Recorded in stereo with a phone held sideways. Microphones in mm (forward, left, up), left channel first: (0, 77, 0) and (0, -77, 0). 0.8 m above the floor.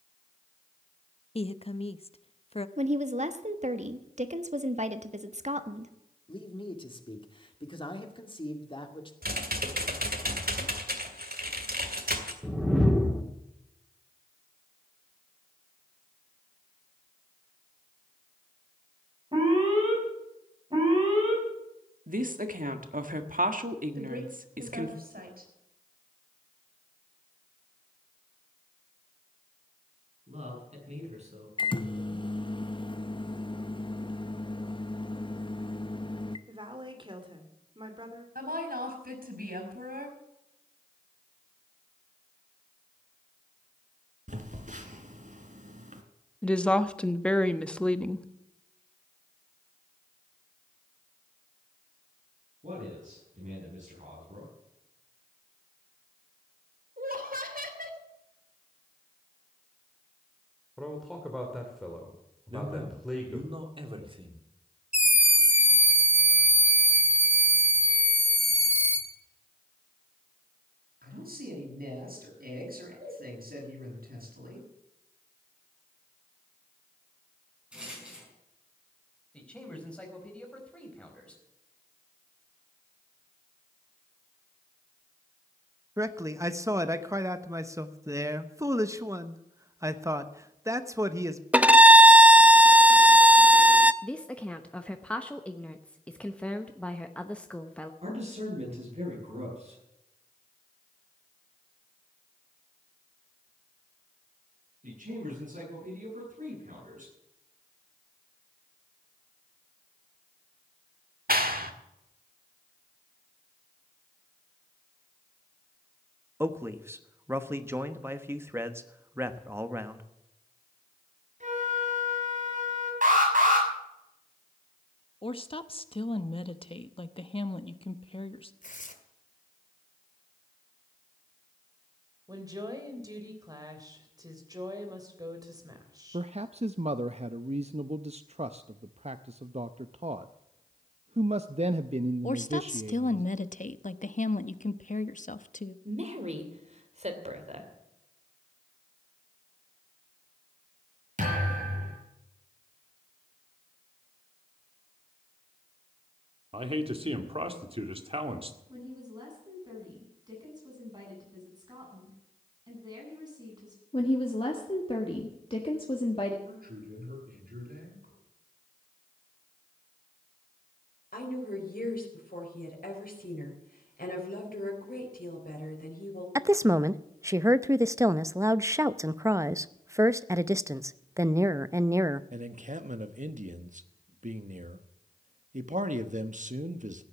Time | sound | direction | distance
1.4 | a woman speaking | 40° left (ahead or behind) | 0.8 m
2.8 | a woman speaking | 50° right (ahead or behind) | 1.3 m
6.3 | a man speaking | 35° left (ahead or behind) | 2.5 m
9.2 | typing on a keyboard | 85° right | 2 m
12.4 | a whoosh | centre (ahead or behind) | 2.5 m
19.3 | an alarm | 30° right (ahead or behind) | 6.5 m
22.1 | a woman speaking | 65° right (ahead or behind) | 1.7 m
23.9 | a woman speaking | 80° right | 5.5 m
30.3 | a man speaking | 45° right (ahead or behind) | 7 m
31.6 | a microwave | 35° left (ahead or behind) | 0.8 m
36.5 | a woman speaking | 35° right (ahead or behind) | 3 m
38.4 | a woman speaking | 75° right (ahead or behind) | 5 m
44.3 | a phone buzzing | 60° right (ahead or behind) | 1.8 m
46.4 | a woman speaking | 5° left (ahead or behind) | 1.0 m
52.6 | a man speaking | 55° right (ahead or behind) | 6.5 m
57.0 | laughter | 70° right (ahead or behind) | 3 m
60.8 | a man speaking | centre (ahead or behind) | 2.5 m
62.5 | a man speaking | 35° right (ahead or behind) | 2.5 m
64.9 | a scream | 50° left (ahead or behind) | 4.5 m
71.0 | a man speaking | 80° right | 7.5 m
77.7 | a rattle | 5° right (ahead or behind) | 6 m
79.3 | a man speaking | 10° left (ahead or behind) | 4.5 m
86.0 | a man speaking | 20° right (ahead or behind) | 1.0 m
91.5 | a violin | 10° right (ahead or behind) | 0.5 m
94.0 | a woman speaking | 10° left (ahead or behind) | 1.0 m
98.0 | a man speaking | 45° right (ahead or behind) | 9.5 m
104.8 | a man speaking | 55° right (ahead or behind) | 9 m
111.3 | a clap | 80° right | 1.7 m
116.4 | a man speaking | 15° right (ahead or behind) | 1.1 m
121.4 | a flute | 50° right (ahead or behind) | 5 m
123.0 | an alarm | 60° right (ahead or behind) | 6.5 m
125.2 | a woman speaking | 40° left (ahead or behind) | 1.0 m
128.6 | tearing paper | 60° left (ahead or behind) | 1.8 m
132.3 | a woman speaking | 25° right (ahead or behind) | 3 m
136.1 | a man speaking | 45° right (ahead or behind) | 0.5 m
142.2 | a woman speaking | 55° left (ahead or behind) | 0.7 m
145.8 | a woman speaking | 50° right (ahead or behind) | 3 m
151.2 | a thud | 55° right (ahead or behind) | 7 m
156.5 | a man speaking | 40° right (ahead or behind) | 1.9 m
158.7 | a woman speaking | 25° right (ahead or behind) | 9 m
163.9 | a woman speaking | 35° left (ahead or behind) | 1.8 m
166.4 | a man speaking | 80° right | 8.5 m
171.1 | a woman speaking | 75° left (ahead or behind) | 4 m
176.3 | a woman speaking | 20° right (ahead or behind) | 0.6 m
182.3 | a man speaking | 55° right (ahead or behind) | 1.1 m